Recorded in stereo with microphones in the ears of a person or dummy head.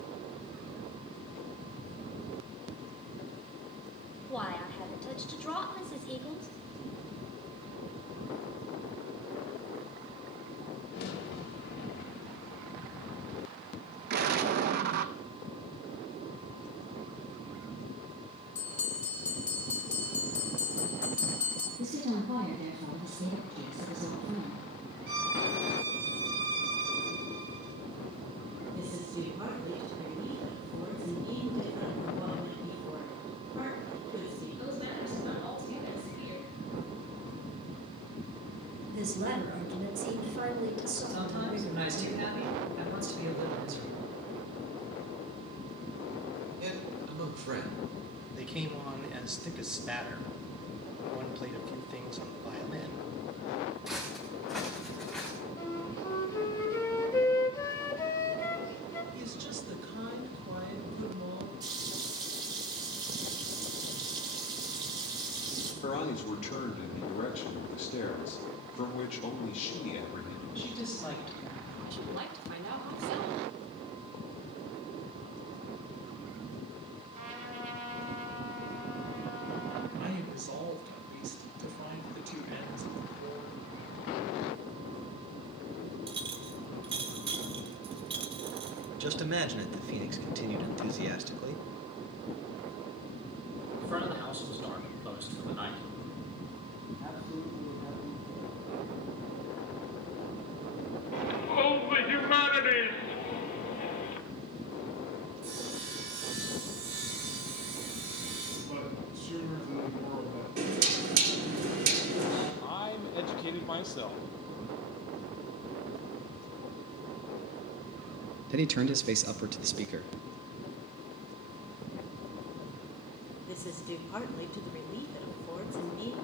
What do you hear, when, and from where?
4.3 s a woman speaking: 5° left (ahead or behind), 2 m
10.9 s a crack: 60° left (ahead or behind), 1.6 m
14.1 s an explosion: 55° right (ahead or behind), 0.6 m
18.6 s a bell: 15° left (ahead or behind), 1.8 m
21.8 s a woman speaking: 45° right (ahead or behind), 8 m
25.1 s a violin: 55° right (ahead or behind), 8 m
28.7 s a woman speaking: 25° right (ahead or behind), 4.5 m
34.6 s a woman speaking: 35° right (ahead or behind), 7 m
38.9 s a woman speaking: 55° right (ahead or behind), 4 m
41.1 s a man speaking: 80° right, 8 m
46.6 s a man speaking: 80° right, 2.0 m
48.3 s a man speaking: 5° right (ahead or behind), 3 m
53.9 s footsteps: 5° right (ahead or behind), 3.5 m; by 55.3 s 5° left (ahead or behind), 5.5 m
55.6 s a flute: 20° left (ahead or behind), 1.4 m
59.1 s a woman speaking: 70° right (ahead or behind), 4 m
61.6 s a running tap: 25° right (ahead or behind), 3.5 m
65.8 s a man speaking: 40° left (ahead or behind), 1.8 m
70.5 s a woman speaking: 5° left (ahead or behind), 6 m
71.8 s a woman speaking: 75° right (ahead or behind), 2.5 m
77.1 s a trumpet: 40° right (ahead or behind), 6.5 m
79.9 s a woman speaking: 65° right (ahead or behind), 4 m
86.1 s a clink: 30° right (ahead or behind), 0.6 m
89.0 s a man speaking: 65° right (ahead or behind), 1.3 m
93.8 s a man speaking: 10° right (ahead or behind), 5 m
97.0 s a man speaking: 15° right (ahead or behind), 7 m
101.1 s a shout: 45° left (ahead or behind), 1.5 m
105.4 s sawing: 65° right (ahead or behind), 8 m
108.7 s a man speaking: 45° right (ahead or behind), 8.5 m
110.6 s knocking: 50° right (ahead or behind), 2.5 m
112.6 s a man speaking: 25° left (ahead or behind), 0.8 m
118.5 s a man speaking: 50° right (ahead or behind), 0.6 m
123.5 s a woman speaking: 15° left (ahead or behind), 1.5 m